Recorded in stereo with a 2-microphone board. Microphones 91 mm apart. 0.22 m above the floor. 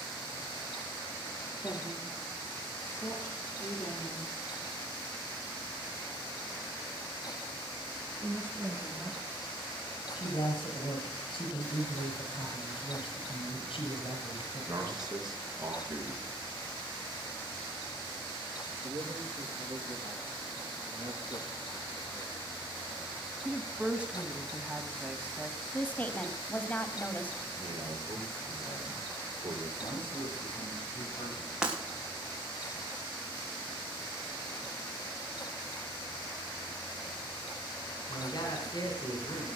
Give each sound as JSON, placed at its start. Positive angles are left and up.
{"t": 1.6, "sound": "a woman speaking", "side_deg": 15, "distance_m": 6.5}
{"t": 8.2, "sound": "a woman speaking", "side_deg": -30, "distance_m": 5.5}
{"t": 10.2, "sound": "a man speaking", "side_deg": 60, "distance_m": 5.0}
{"t": 14.7, "sound": "a man speaking", "side_deg": -50, "distance_m": 3.5}
{"t": 18.8, "sound": "a man speaking", "side_deg": -60, "distance_m": 6.0}
{"t": 23.4, "sound": "a woman speaking", "side_deg": -15, "distance_m": 1.2}
{"t": 25.7, "sound": "a woman speaking", "side_deg": 15, "distance_m": 0.9}
{"t": 27.5, "sound": "a man speaking", "side_deg": -75, "distance_m": 4.5}
{"t": 29.8, "sound": "a man speaking", "side_deg": 60, "distance_m": 9.5}
{"t": 31.6, "sound": "breaking glass", "side_deg": -10, "distance_m": 3.5}
{"t": 38.1, "sound": "a man speaking", "side_deg": 50, "distance_m": 2.0}